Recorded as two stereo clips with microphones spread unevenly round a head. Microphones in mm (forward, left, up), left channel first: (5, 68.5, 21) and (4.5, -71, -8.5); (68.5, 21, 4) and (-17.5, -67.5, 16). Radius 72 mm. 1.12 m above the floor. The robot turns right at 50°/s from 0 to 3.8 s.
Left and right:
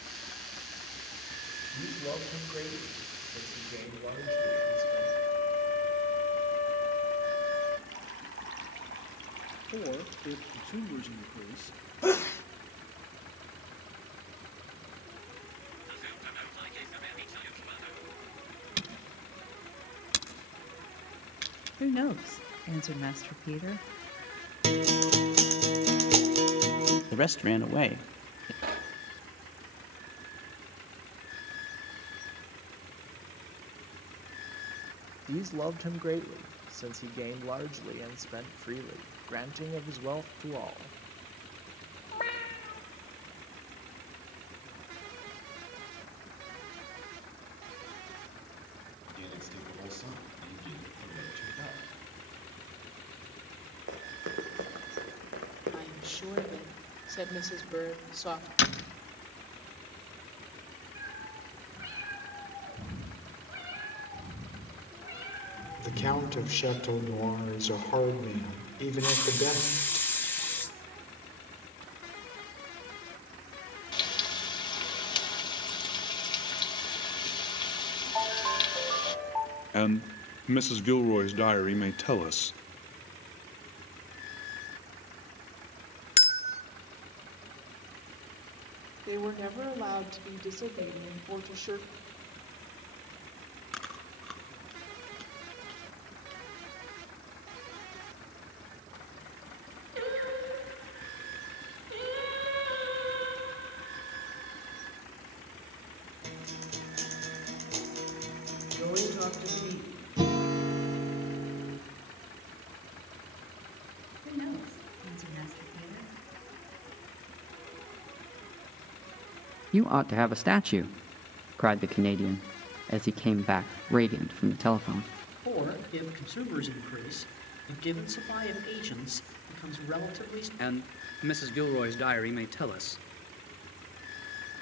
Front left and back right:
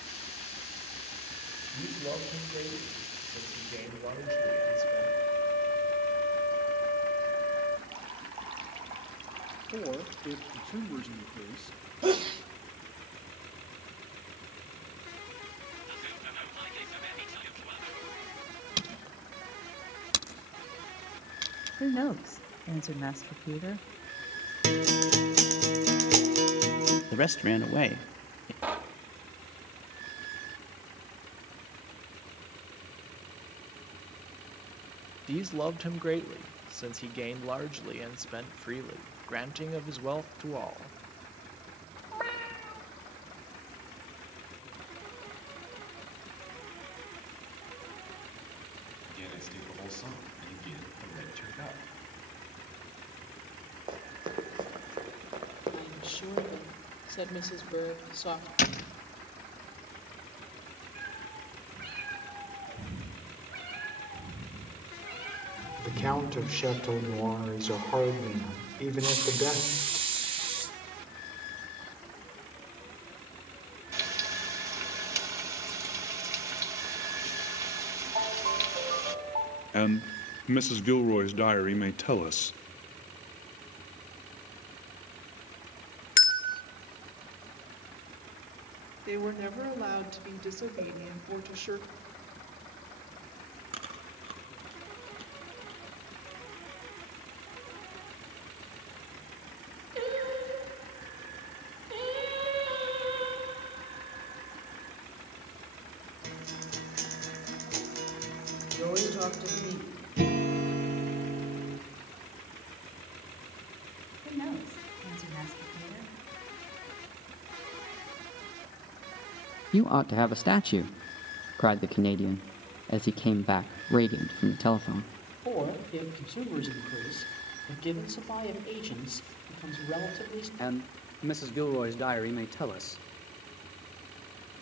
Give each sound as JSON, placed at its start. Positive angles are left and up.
{"t": 1.7, "sound": "a man speaking", "azimuth_deg": 140, "distance_m": 5.5}
{"t": 4.3, "sound": "a flute", "azimuth_deg": 65, "distance_m": 1.9}
{"t": 7.9, "sound": "dripping", "azimuth_deg": -90, "distance_m": 7.0}
{"t": 9.7, "sound": "a man speaking", "azimuth_deg": 130, "distance_m": 1.6}
{"t": 12.0, "sound": "a sneeze", "azimuth_deg": 165, "distance_m": 0.7}
{"t": 15.9, "sound": "whispering", "azimuth_deg": -105, "distance_m": 1.3}
{"t": 18.8, "sound": "a camera shutter", "azimuth_deg": -80, "distance_m": 3.5}
{"t": 21.8, "sound": "a woman speaking", "azimuth_deg": 100, "distance_m": 0.8}
{"t": 24.6, "sound": "a guitar", "azimuth_deg": -140, "distance_m": 1.2}
{"t": 27.1, "sound": "a man speaking", "azimuth_deg": 40, "distance_m": 0.7}
{"t": 28.6, "sound": "knocking", "azimuth_deg": -60, "distance_m": 1.3}
{"t": 35.3, "sound": "a man speaking", "azimuth_deg": -45, "distance_m": 0.9}
{"t": 42.1, "sound": "a cat meowing", "azimuth_deg": 140, "distance_m": 4.0}
{"t": 49.1, "sound": "a man speaking", "azimuth_deg": -35, "distance_m": 7.5}
{"t": 53.9, "sound": "running footsteps", "azimuth_deg": -85, "distance_m": 4.5}
{"t": 55.7, "sound": "a woman speaking", "azimuth_deg": 0, "distance_m": 3.5}
{"t": 58.6, "sound": "a door slam", "azimuth_deg": 85, "distance_m": 1.1}
{"t": 61.0, "sound": "a cat meowing", "azimuth_deg": -160, "distance_m": 9.5}
{"t": 65.8, "sound": "a man speaking", "azimuth_deg": 140, "distance_m": 4.5}
{"t": 69.0, "sound": "a hiss", "azimuth_deg": 170, "distance_m": 1.4}
{"t": 73.9, "sound": "frying", "azimuth_deg": 155, "distance_m": 1.0}
{"t": 78.2, "sound": "a ringtone", "azimuth_deg": 180, "distance_m": 5.0}
{"t": 79.7, "sound": "a man speaking", "azimuth_deg": 40, "distance_m": 0.7}
{"t": 86.2, "sound": "a bell", "azimuth_deg": 65, "distance_m": 0.7}
{"t": 89.1, "sound": "a woman speaking", "azimuth_deg": -155, "distance_m": 3.0}
{"t": 90.8, "sound": "a cowbell", "azimuth_deg": -90, "distance_m": 3.5}
{"t": 93.7, "sound": "chewing", "azimuth_deg": 175, "distance_m": 3.5}
{"t": 100.0, "sound": "singing", "azimuth_deg": -90, "distance_m": 3.0}
{"t": 106.2, "sound": "a guitar", "azimuth_deg": -140, "distance_m": 3.5}
{"t": 108.7, "sound": "a woman speaking", "azimuth_deg": -85, "distance_m": 6.5}
{"t": 110.2, "sound": "a guitar", "azimuth_deg": -155, "distance_m": 4.5}
{"t": 114.2, "sound": "a woman speaking", "azimuth_deg": -65, "distance_m": 8.5}
{"t": 119.7, "sound": "a man speaking", "azimuth_deg": -5, "distance_m": 0.6}
{"t": 125.5, "sound": "a man speaking", "azimuth_deg": 105, "distance_m": 2.5}
{"t": 130.6, "sound": "a man speaking", "azimuth_deg": 110, "distance_m": 0.9}